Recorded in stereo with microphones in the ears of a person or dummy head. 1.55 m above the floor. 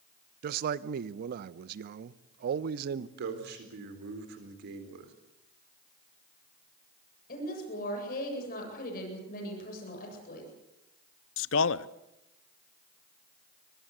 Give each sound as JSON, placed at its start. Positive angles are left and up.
{"t": 0.4, "sound": "a man speaking", "side_deg": -50, "distance_m": 1.0}
{"t": 3.2, "sound": "a man speaking", "side_deg": -70, "distance_m": 4.0}
{"t": 7.3, "sound": "a woman speaking", "side_deg": 55, "distance_m": 8.0}
{"t": 11.4, "sound": "a man speaking", "side_deg": 75, "distance_m": 0.9}